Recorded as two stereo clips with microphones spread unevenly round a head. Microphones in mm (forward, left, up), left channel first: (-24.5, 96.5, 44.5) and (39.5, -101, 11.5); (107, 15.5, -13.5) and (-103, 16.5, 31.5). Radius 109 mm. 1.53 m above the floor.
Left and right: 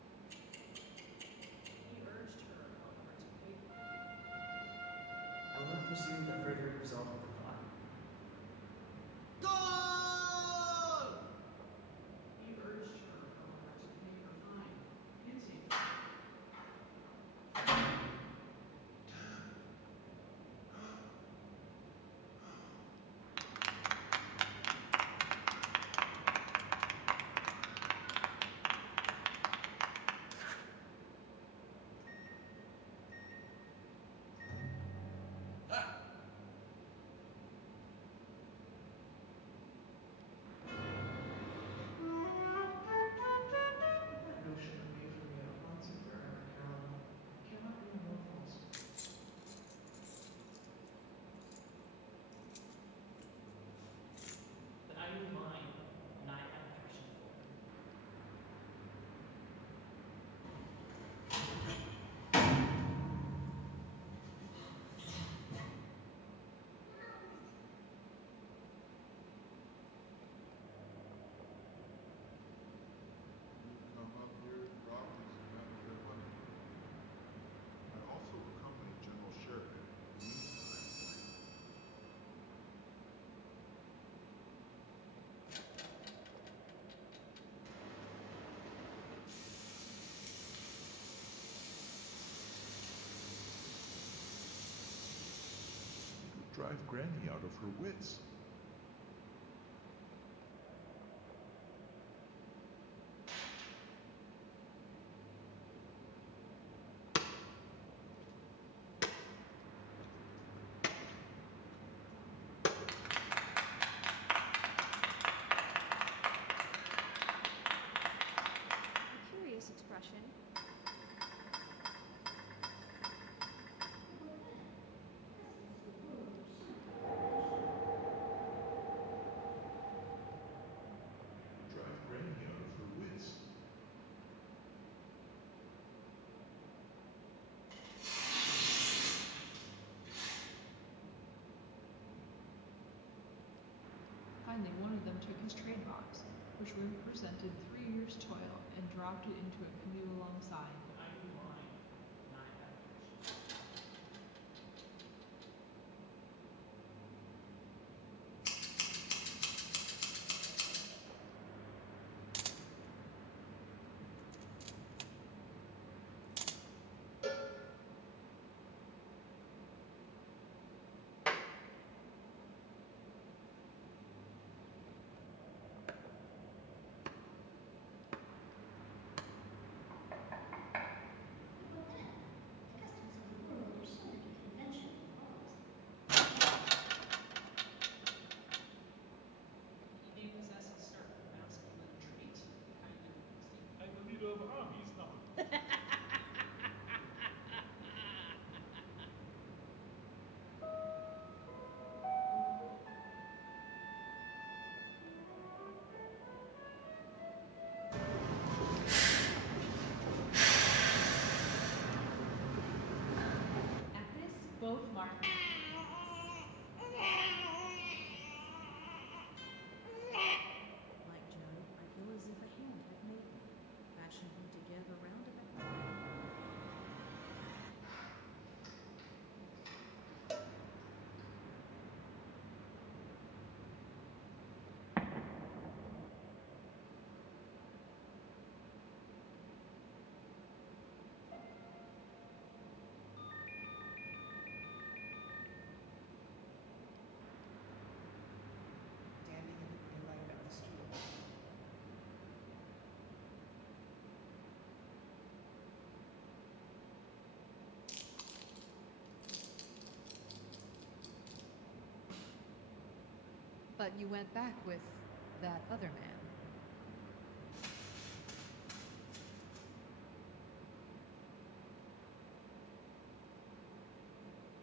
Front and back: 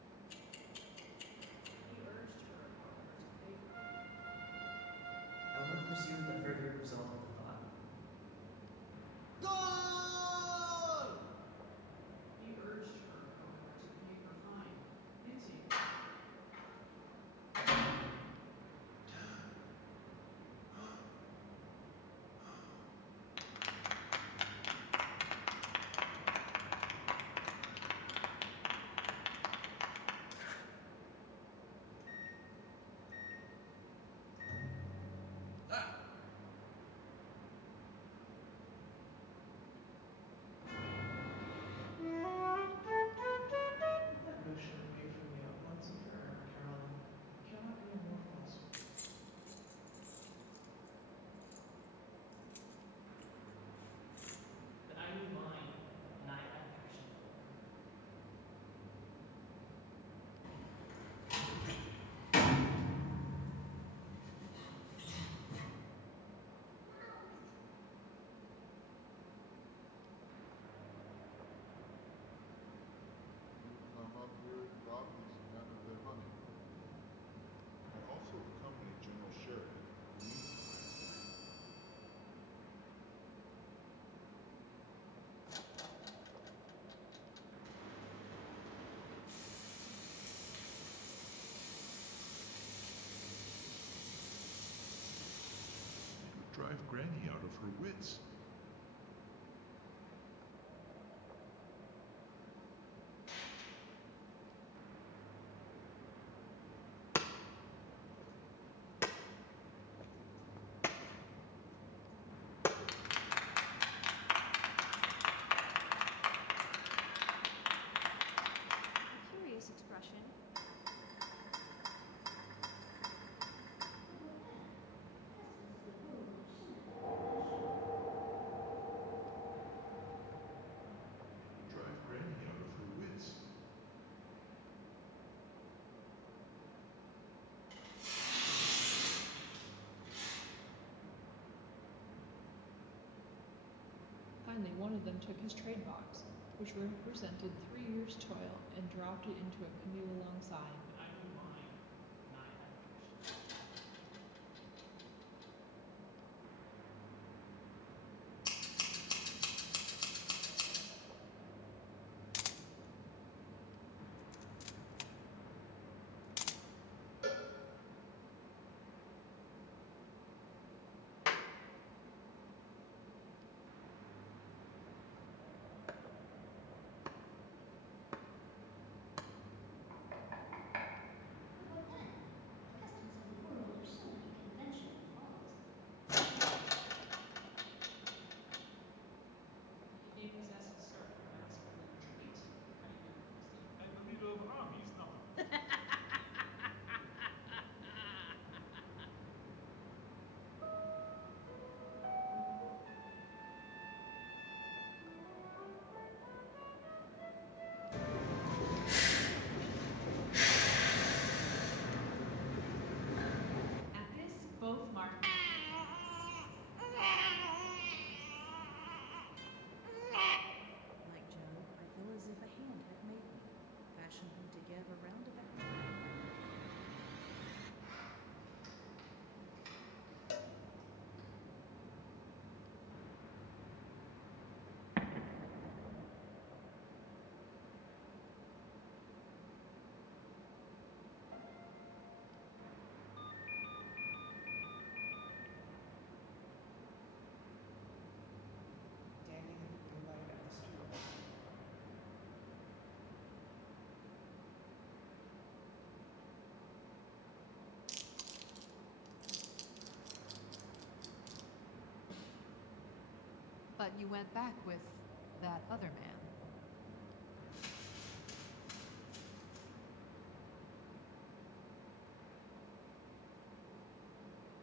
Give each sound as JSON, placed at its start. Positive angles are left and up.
{"t": 0.3, "sound": "ticking", "azimuth_deg": 10, "distance_m": 2.5}
{"t": 1.9, "sound": "a woman speaking", "azimuth_deg": -115, "distance_m": 3.5}
{"t": 3.7, "sound": "a trumpet", "azimuth_deg": -145, "distance_m": 6.0}
{"t": 5.5, "sound": "a man speaking", "azimuth_deg": -135, "distance_m": 4.5}
{"t": 9.4, "sound": "a shout", "azimuth_deg": -110, "distance_m": 1.4}
{"t": 12.4, "sound": "a woman speaking", "azimuth_deg": 135, "distance_m": 5.5}
{"t": 15.7, "sound": "a door slam", "azimuth_deg": 45, "distance_m": 8.0}
{"t": 19.1, "sound": "a gasp", "azimuth_deg": 115, "distance_m": 7.0}
{"t": 23.4, "sound": "a clap", "azimuth_deg": -65, "distance_m": 1.0}
{"t": 30.3, "sound": "a zipper", "azimuth_deg": -45, "distance_m": 1.3}
{"t": 31.7, "sound": "a microwave", "azimuth_deg": 60, "distance_m": 2.0}
{"t": 35.7, "sound": "a shout", "azimuth_deg": -130, "distance_m": 1.4}
{"t": 40.6, "sound": "a chime", "azimuth_deg": 45, "distance_m": 5.0}
{"t": 42.0, "sound": "a flute", "azimuth_deg": 90, "distance_m": 1.2}
{"t": 44.1, "sound": "a woman speaking", "azimuth_deg": 55, "distance_m": 5.5}
{"t": 48.7, "sound": "keys jangling", "azimuth_deg": 85, "distance_m": 0.9}
{"t": 54.9, "sound": "a woman speaking", "azimuth_deg": -140, "distance_m": 7.0}
{"t": 60.4, "sound": "a door slam", "azimuth_deg": 55, "distance_m": 5.0}
{"t": 66.8, "sound": "a child speaking", "azimuth_deg": 150, "distance_m": 5.0}
{"t": 73.6, "sound": "a man speaking", "azimuth_deg": 70, "distance_m": 1.7}
{"t": 77.9, "sound": "a man speaking", "azimuth_deg": 120, "distance_m": 1.6}
{"t": 80.2, "sound": "a phone ringing", "azimuth_deg": -145, "distance_m": 4.0}
{"t": 85.5, "sound": "a rattle", "azimuth_deg": 80, "distance_m": 0.5}
{"t": 87.7, "sound": "a pop", "azimuth_deg": -150, "distance_m": 8.0}
{"t": 89.3, "sound": "frying", "azimuth_deg": 85, "distance_m": 4.0}
{"t": 96.2, "sound": "a man speaking", "azimuth_deg": -150, "distance_m": 0.9}
{"t": 103.3, "sound": "a gunshot", "azimuth_deg": -45, "distance_m": 1.8}
{"t": 107.2, "sound": "hammering", "azimuth_deg": 85, "distance_m": 0.8}
{"t": 112.9, "sound": "a clap", "azimuth_deg": 15, "distance_m": 1.4}
{"t": 119.1, "sound": "a woman speaking", "azimuth_deg": -35, "distance_m": 0.6}
{"t": 120.5, "sound": "a rattle", "azimuth_deg": -170, "distance_m": 0.7}
{"t": 124.1, "sound": "a woman speaking", "azimuth_deg": -105, "distance_m": 5.5}
{"t": 126.9, "sound": "a whoosh", "azimuth_deg": 70, "distance_m": 1.8}
{"t": 131.4, "sound": "a man speaking", "azimuth_deg": 160, "distance_m": 5.5}
{"t": 137.7, "sound": "tearing paper", "azimuth_deg": -150, "distance_m": 8.0}
{"t": 144.4, "sound": "a woman speaking", "azimuth_deg": 120, "distance_m": 1.5}
{"t": 150.9, "sound": "a woman speaking", "azimuth_deg": 180, "distance_m": 2.5}
{"t": 153.2, "sound": "a rattle", "azimuth_deg": -45, "distance_m": 2.0}
{"t": 158.4, "sound": "scissors", "azimuth_deg": 70, "distance_m": 2.0}
{"t": 162.3, "sound": "a camera shutter", "azimuth_deg": -5, "distance_m": 0.5}
{"t": 167.2, "sound": "a cowbell", "azimuth_deg": -135, "distance_m": 2.0}
{"t": 171.3, "sound": "a clap", "azimuth_deg": 25, "distance_m": 0.8}
{"t": 175.9, "sound": "chopping", "azimuth_deg": -125, "distance_m": 0.7}
{"t": 179.9, "sound": "knocking", "azimuth_deg": -155, "distance_m": 2.5}
{"t": 181.6, "sound": "a woman speaking", "azimuth_deg": -110, "distance_m": 7.5}
{"t": 186.1, "sound": "a rattle", "azimuth_deg": -75, "distance_m": 0.6}
{"t": 189.8, "sound": "a woman speaking", "azimuth_deg": -105, "distance_m": 3.5}
{"t": 193.8, "sound": "a man speaking", "azimuth_deg": -15, "distance_m": 2.5}
{"t": 195.4, "sound": "laughter", "azimuth_deg": -20, "distance_m": 0.7}
{"t": 200.6, "sound": "a piano", "azimuth_deg": 170, "distance_m": 2.0}
{"t": 202.8, "sound": "a trumpet", "azimuth_deg": -175, "distance_m": 2.0}
{"t": 205.0, "sound": "a flute", "azimuth_deg": 110, "distance_m": 5.0}
{"t": 207.9, "sound": "breathing", "azimuth_deg": -50, "distance_m": 1.3}
{"t": 213.9, "sound": "a woman speaking", "azimuth_deg": 175, "distance_m": 2.5}
{"t": 215.2, "sound": "a baby crying", "azimuth_deg": 165, "distance_m": 0.9}
{"t": 219.4, "sound": "a guitar", "azimuth_deg": 150, "distance_m": 4.5}
{"t": 221.0, "sound": "a woman speaking", "azimuth_deg": 140, "distance_m": 1.1}
{"t": 225.5, "sound": "a chime", "azimuth_deg": -155, "distance_m": 0.6}
{"t": 227.8, "sound": "a zipper", "azimuth_deg": 175, "distance_m": 6.5}
{"t": 230.3, "sound": "a cowbell", "azimuth_deg": 20, "distance_m": 1.0}
{"t": 235.0, "sound": "an explosion", "azimuth_deg": -160, "distance_m": 0.7}
{"t": 241.3, "sound": "a piano", "azimuth_deg": 165, "distance_m": 3.5}
{"t": 243.2, "sound": "a ringtone", "azimuth_deg": 65, "distance_m": 1.1}
{"t": 249.2, "sound": "a woman speaking", "azimuth_deg": -115, "distance_m": 2.5}
{"t": 250.9, "sound": "a snare drum", "azimuth_deg": -125, "distance_m": 8.0}
{"t": 257.9, "sound": "chewing", "azimuth_deg": 180, "distance_m": 0.7}
{"t": 262.1, "sound": "a snare drum", "azimuth_deg": -75, "distance_m": 1.6}
{"t": 263.7, "sound": "a woman speaking", "azimuth_deg": -20, "distance_m": 0.6}
{"t": 267.5, "sound": "crumpling", "azimuth_deg": 25, "distance_m": 3.5}